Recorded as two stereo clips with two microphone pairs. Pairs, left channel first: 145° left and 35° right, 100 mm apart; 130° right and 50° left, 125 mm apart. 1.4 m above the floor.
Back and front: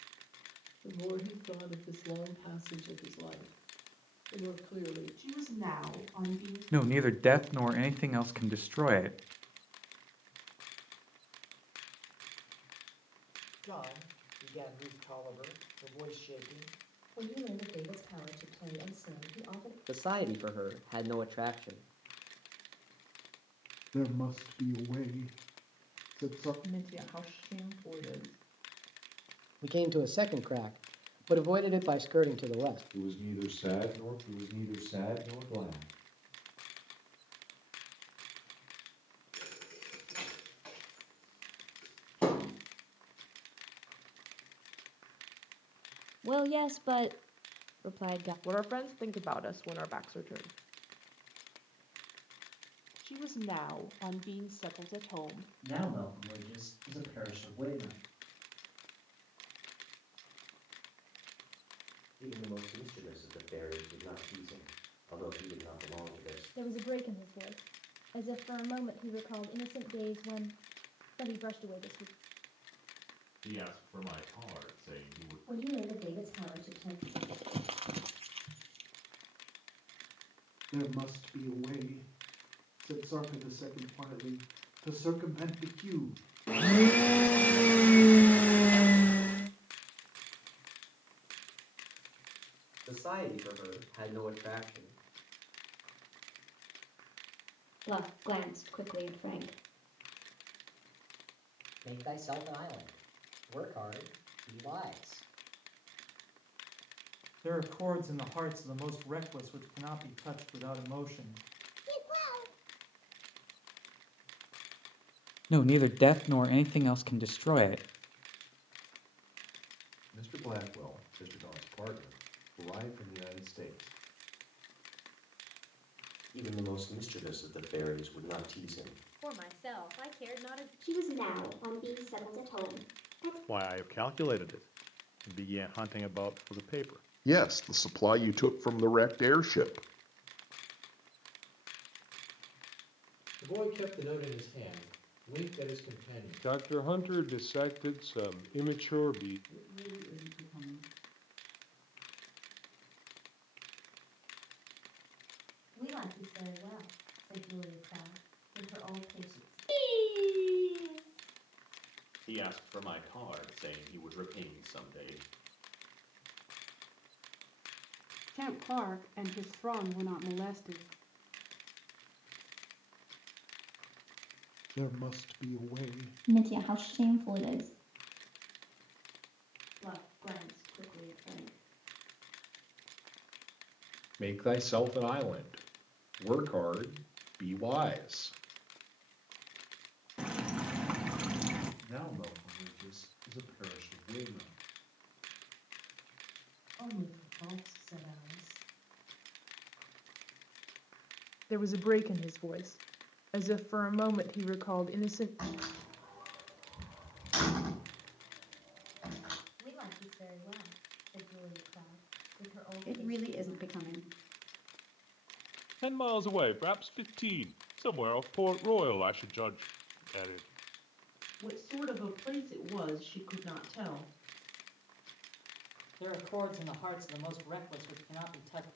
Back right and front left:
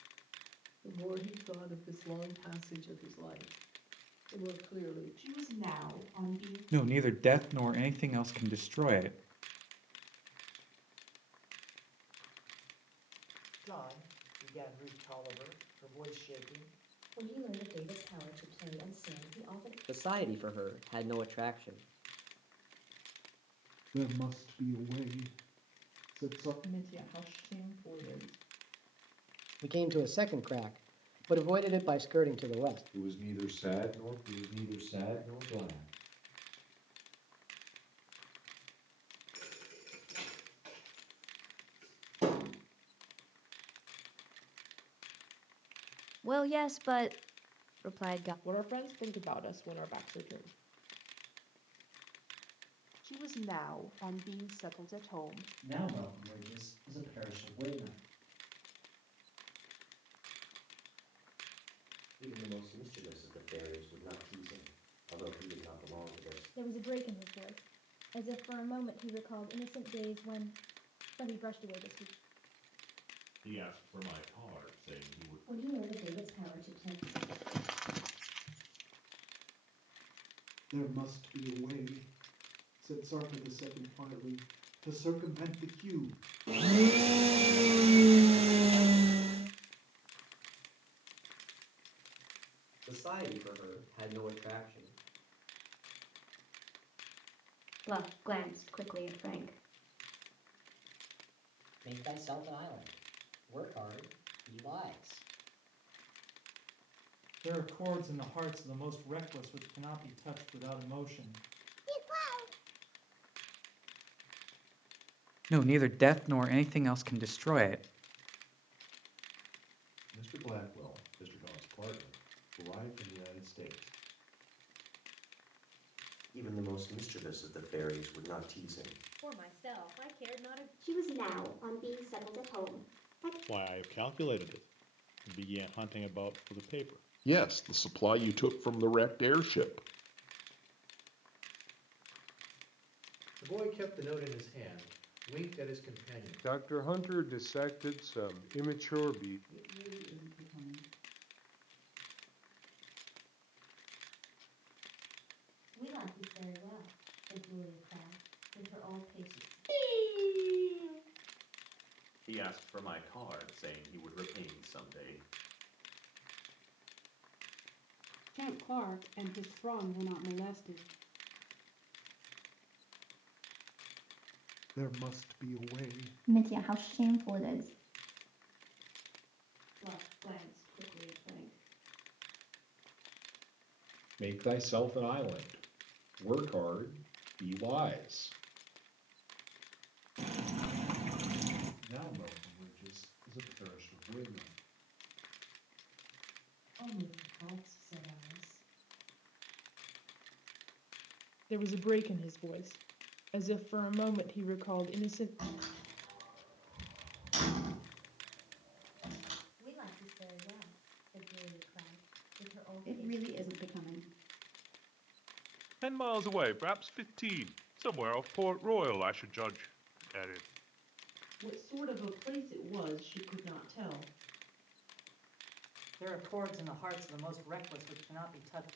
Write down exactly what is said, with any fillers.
The more he thought of this long passage of his life, the more clearly she was now on being. No, neither death nor anything else can destroy it. John, began Ruth Tolliver, her voice shaking. When he learned of David's power to play and sing, he often... Society for her had no attraction. There must be a way, said Mitya hushed him for this. We came to a second crack, but avoided it by skirting to the west. It was neither sad nor it was neither sad nor glad. Well, yes, but, replied Guy. What our friends think about us when our backs are turned. She was now on being settled at home. Now Malcolm Regis is a parish of laymen. Even the most mischievous of the fairies would not tease him, although he did not belong to this. There was a break in his voice, as if for a moment he recalled innocent days when... But he brushed away this week. He asked for my card, saying he would... When he learned of David's power to play... There must be a way, said Sarka the Second quietly, to circumvent the cube. Society for her had no attraction. Bluff glanced quickly at Frank. Make thyself an island. Work hard. Be wise. There are chords in the hearts of the most reckless which cannot be touched without emotion. No, neither death nor anything else can destroy it. Mister Blackwell, Mister Don's partner, arrived from the United States. Even the most mischievous of the fairies would not tease him. For myself, I cared not a... She was now on being settled at home. At... Why, I have calculated it, and began hunting about for the paper. Yes, the supply you took from the wrecked airship. The boy kept the note in his hand, winked at his companion. Doctor Hunter dissected some immature beef. It really isn't becoming. We like this very well, said Julia Cloud, with her old patience. He asked for my card, saying he would repay me someday. Champ Clark and his throng were not molested. There must be a way. Mitya, how shameful it is. Bluff glanced quickly at Frank. Make thyself an island. Work hard. Be wise. Now Malcolm Regis is a parish of laymen. Only false, said Alice. There was a break in his voice, as if for a moment he recalled innocent... We like this very well, said Julia Cloud, with her old... It really isn't becoming. Ten miles away, perhaps fifteen. Somewhere off Port Royal, I should judge, added. What sort of a place it was, she could not tell. There are chords in the hearts of the most reckless which cannot be touched.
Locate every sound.
0.8 s a woman speaking: 115° left, 3 m; by 5.1 s 170° left, 5 m
5.2 s a woman speaking: 25° left, 7 m
6.7 s a man speaking: 40° left, 0.9 m
13.6 s a man speaking: 165° left, 5 m
17.2 s a woman speaking: 95° left, 6 m
19.9 s a man speaking: 10° left, 1.1 m
23.9 s a man speaking: 75° left, 2 m
26.6 s a woman speaking: 135° right, 2.5 m
29.6 s a man speaking: straight ahead, 1.0 m
32.9 s a man speaking: 140° left, 5 m
34.3 s a man speaking: 25° left, 9.5 m
39.4 s a thud: 70° left, 5 m
46.2 s a woman speaking: 35° right, 0.5 m
48.5 s a woman speaking: 140° right, 1.0 m
53.0 s a woman speaking: 175° left, 1.3 m
55.6 s a man speaking: 45° left, 6.5 m
62.2 s a man speaking: 75° left, 4.5 m
66.6 s a woman speaking: straight behind, 1.1 m
73.4 s a man speaking: 25° left, 9.5 m
75.5 s a woman speaking: 40° left, 8.5 m
77.0 s crumpling: 35° right, 0.7 m
80.7 s a man speaking: 40° left, 3 m
86.5 s a blender: 80° left, 0.8 m
92.9 s a man speaking: 40° left, 5.5 m
97.9 s a woman speaking: 155° left, 3 m
101.8 s a man speaking: 25° left, 4.5 m
107.4 s a man speaking: 30° left, 2.5 m
111.9 s a child speaking: 145° left, 1.3 m
115.5 s a man speaking: 140° left, 0.6 m
120.1 s a man speaking: 165° right, 4 m
126.3 s a man speaking: 165° left, 5 m
129.2 s a woman speaking: 55° left, 2.5 m
130.8 s a woman speaking: 155° left, 5.5 m
133.5 s a man speaking: 150° right, 0.6 m
137.2 s a man speaking: 165° right, 0.7 m
143.4 s a man speaking: 135° left, 4 m
146.4 s a man speaking: 170° left, 0.8 m
149.5 s a woman speaking: 35° left, 9 m
155.8 s a woman speaking: 30° left, 9 m
159.7 s singing: 120° left, 5 m
162.3 s a man speaking: 170° left, 3 m
168.3 s a woman speaking: 120° right, 1.3 m
174.8 s a man speaking: 160° left, 1.2 m
176.3 s a woman speaking: 10° right, 1.7 m
179.8 s a woman speaking: 40° left, 8.5 m
184.2 s a man speaking: 55° left, 2 m
190.2 s dripping: 50° left, 1.1 m
191.8 s a man speaking: 50° left, 2.5 m
196.8 s a woman speaking: 25° left, 7 m
201.5 s a woman speaking: 155° right, 1.0 m
205.4 s a door slam: 35° left, 9 m
209.6 s a woman speaking: 65° left, 9 m
212.8 s a woman speaking: 50° left, 3 m
215.8 s a man speaking: 135° left, 0.5 m
221.4 s a woman speaking: 55° left, 9 m
226.0 s a man speaking: 120° left, 3.5 m